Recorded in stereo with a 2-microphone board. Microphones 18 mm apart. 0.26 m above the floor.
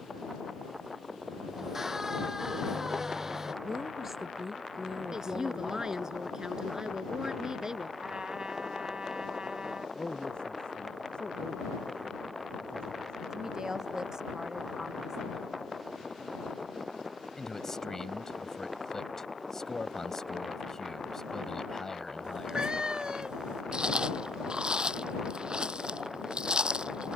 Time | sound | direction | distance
1.5 | a squeak | 30° right (ahead or behind) | ?
3.6 | a woman speaking | 20° right (ahead or behind) | ?
5.1 | a woman speaking | 25° right (ahead or behind) | ?
8.0 | a trumpet | 45° right (ahead or behind) | ?
9.9 | a man speaking | 55° left (ahead or behind) | ?
13.3 | a woman speaking | 25° right (ahead or behind) | ?
17.4 | a man speaking | 25° left (ahead or behind) | ?
22.2 | a cat meowing | 40° right (ahead or behind) | ?
23.7 | chewing | 60° right (ahead or behind) | ?